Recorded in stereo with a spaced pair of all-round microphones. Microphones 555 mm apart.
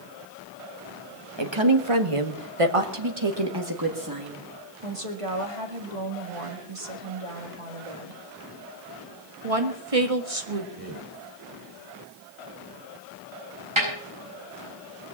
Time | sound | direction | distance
1.4 | a woman speaking | 50° right (ahead or behind) | 1.7 m
4.8 | a woman speaking | 70° right (ahead or behind) | 2 m
9.4 | a woman speaking | 75° right (ahead or behind) | 1.9 m
10.8 | a man speaking | 70° right (ahead or behind) | 7.5 m
13.8 | a snare drum | 55° right (ahead or behind) | 7 m